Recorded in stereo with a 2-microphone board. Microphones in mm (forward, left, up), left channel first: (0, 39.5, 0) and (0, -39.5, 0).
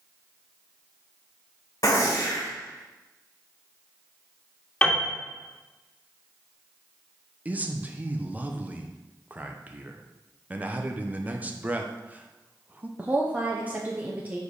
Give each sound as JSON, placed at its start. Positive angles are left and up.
{"t": 1.8, "sound": "a gunshot", "side_deg": 50, "distance_m": 2.0}
{"t": 4.8, "sound": "a piano", "side_deg": 20, "distance_m": 1.7}
{"t": 7.5, "sound": "a man speaking", "side_deg": -20, "distance_m": 0.7}
{"t": 13.0, "sound": "a woman speaking", "side_deg": -20, "distance_m": 0.7}